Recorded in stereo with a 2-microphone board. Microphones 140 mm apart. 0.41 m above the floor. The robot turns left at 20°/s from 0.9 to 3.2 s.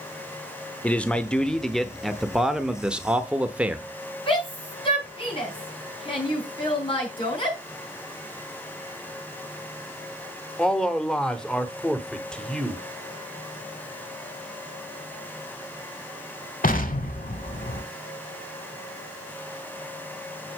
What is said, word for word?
It is my duty to get at the bottom of this awful affair. Mister Penis, can you fill my donut? All our lives are forfeit to you.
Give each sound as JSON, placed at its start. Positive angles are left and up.
{"t": 0.8, "sound": "a man speaking", "side_deg": 10, "distance_m": 0.8}
{"t": 4.3, "sound": "a shout", "side_deg": 40, "distance_m": 4.5}
{"t": 10.6, "sound": "a man speaking", "side_deg": 5, "distance_m": 1.2}
{"t": 16.6, "sound": "an explosion", "side_deg": 75, "distance_m": 1.1}